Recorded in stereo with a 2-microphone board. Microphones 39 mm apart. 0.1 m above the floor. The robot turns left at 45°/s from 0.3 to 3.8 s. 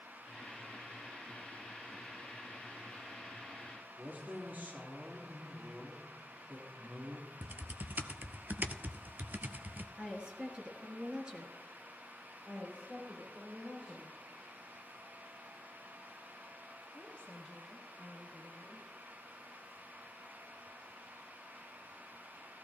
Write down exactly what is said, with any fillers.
Was there a sorrow in the world that moved? I expected it from your letter. I expected it from your letter. Yes, Andrea, I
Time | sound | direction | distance
4.0 | a woman speaking | 50° right (ahead or behind) | 2.5 m
7.4 | typing on a keyboard | 50° right (ahead or behind) | 0.5 m
10.0 | a woman speaking | 25° right (ahead or behind) | 1.6 m
12.4 | a woman speaking | 70° right (ahead or behind) | 5 m
16.9 | a woman speaking | 30° left (ahead or behind) | 1.4 m